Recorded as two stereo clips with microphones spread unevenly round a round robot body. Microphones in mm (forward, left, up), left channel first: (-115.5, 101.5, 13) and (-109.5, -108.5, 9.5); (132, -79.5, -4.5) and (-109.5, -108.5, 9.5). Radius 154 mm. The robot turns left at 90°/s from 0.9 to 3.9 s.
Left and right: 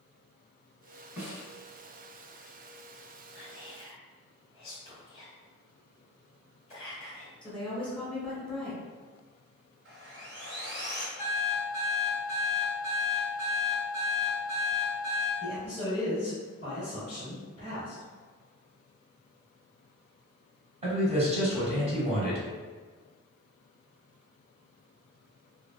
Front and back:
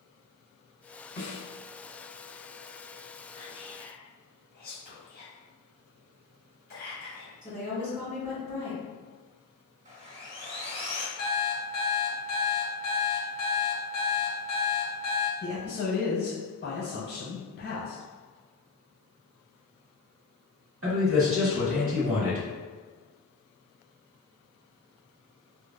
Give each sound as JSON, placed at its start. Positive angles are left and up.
{"t": 1.2, "sound": "a snare drum", "azimuth_deg": -5, "distance_m": 1.3}
{"t": 3.3, "sound": "whispering", "azimuth_deg": 85, "distance_m": 1.3}
{"t": 7.4, "sound": "a woman speaking", "azimuth_deg": 175, "distance_m": 1.6}
{"t": 9.8, "sound": "sawing", "azimuth_deg": -110, "distance_m": 1.4}
{"t": 11.2, "sound": "an alarm clock", "azimuth_deg": -30, "distance_m": 0.7}
{"t": 15.4, "sound": "a man speaking", "azimuth_deg": 20, "distance_m": 1.4}
{"t": 20.8, "sound": "a man speaking", "azimuth_deg": -145, "distance_m": 1.4}